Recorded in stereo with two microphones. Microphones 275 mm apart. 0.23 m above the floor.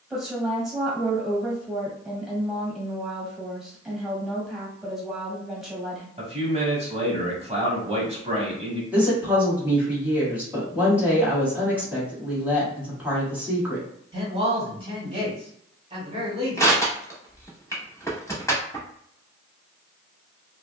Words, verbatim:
But Sir Launcelot rode over thwart and endlong in the wild forest, and held no pack but as wild adventure led him. A few minutes later a cloud of white spray indicated. This had puzzled me for years, but one day I was unexpectedly let into part of the secret. Ten walls and ten gates. At the very least.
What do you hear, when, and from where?
0.1 s a woman speaking: centre (ahead or behind), 1.1 m
6.2 s a man speaking: 20° right (ahead or behind), 1.1 m
8.9 s a woman speaking: 5° right (ahead or behind), 1.4 m
14.1 s a man speaking: 20° right (ahead or behind), 1.6 m
16.6 s crushing: 10° left (ahead or behind), 0.9 m